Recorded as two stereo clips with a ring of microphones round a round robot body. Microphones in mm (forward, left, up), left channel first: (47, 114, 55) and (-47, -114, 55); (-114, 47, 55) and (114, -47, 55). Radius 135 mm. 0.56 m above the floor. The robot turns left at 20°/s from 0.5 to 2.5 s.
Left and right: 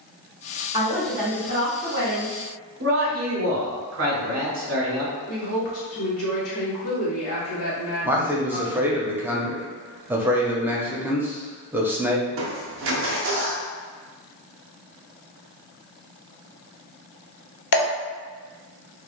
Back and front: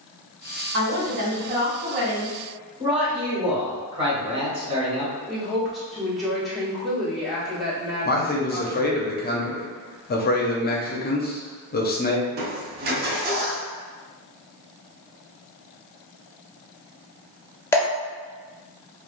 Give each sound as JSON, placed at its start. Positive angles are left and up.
{"t": 0.7, "sound": "a woman speaking", "azimuth_deg": -45, "distance_m": 1.3}
{"t": 2.8, "sound": "a man speaking", "azimuth_deg": -90, "distance_m": 1.5}
{"t": 5.3, "sound": "a woman speaking", "azimuth_deg": 65, "distance_m": 1.3}
{"t": 8.1, "sound": "a man speaking", "azimuth_deg": 170, "distance_m": 0.7}
{"t": 12.3, "sound": "crushing", "azimuth_deg": -75, "distance_m": 0.5}
{"t": 17.7, "sound": "dripping", "azimuth_deg": 75, "distance_m": 0.6}